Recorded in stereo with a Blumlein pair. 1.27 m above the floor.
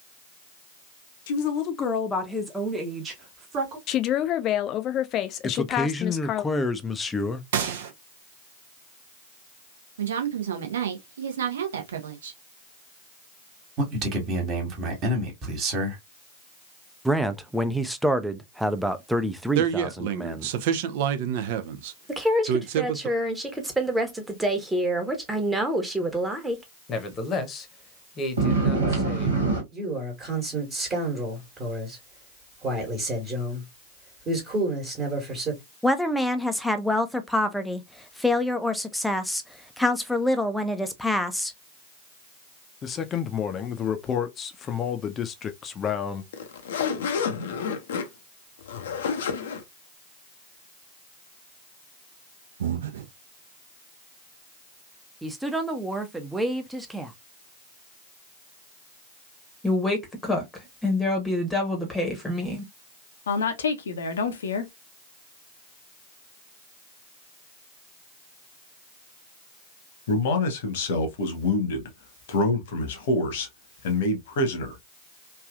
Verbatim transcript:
She was a little girl about his own age, freckled. She drew her veil over her face as she passed Miss Carlyle. If occasion requires, monsieur. When John comes home at night, he has not had that privilege. I want you to give me a name for my enemy, please, sir. Grant, when he started, had about thirty-three thousand men. Sufficient light in the heavens. The carriage could fetch her, and she could spend the rest of the day here, which I know she would like. Nevertheless, he did not say... You are a consummate scoundrel, Torres, quietly said Joan, whose coolness never forsook. Whether man has had wealth or poverty, failure or success, counts for little when it is past. The second morning, the reports from all the districts round He stood on the wharf and waved his cap. You'll wake the cook, and there'll be the devil to pay for me. I'll not take you there, don't fear. Romanus himself was wounded, thrown from his horse, and made prisoner.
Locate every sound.
1.3 s a woman speaking: 55° left, 0.9 m; by 3.8 s 35° right, 1.4 m
3.9 s a woman speaking: 35° left, 0.5 m
5.4 s a man speaking: 10° left, 0.5 m
7.5 s a gunshot: 60° right, 0.7 m
10.0 s a woman speaking: 65° right, 0.8 m
13.8 s a man speaking: 35° right, 1.5 m
17.1 s a man speaking: 5° right, 0.5 m
19.6 s a man speaking: 50° right, 0.6 m
22.1 s a woman speaking: 10° right, 1.1 m
26.9 s a man speaking: 25° left, 1.0 m
28.4 s snoring: 70° right, 1.5 m
29.7 s a man speaking: 30° right, 1.5 m
35.8 s a woman speaking: straight ahead, 0.6 m
42.8 s a man speaking: 25° left, 0.6 m
46.3 s a zipper: 60° left, 0.7 m
52.6 s breathing: 60° right, 0.8 m
55.2 s a woman speaking: 5° right, 0.7 m
59.6 s a woman speaking: 10° left, 1.0 m
63.3 s a woman speaking: 65° left, 0.8 m
70.1 s a man speaking: 55° left, 1.1 m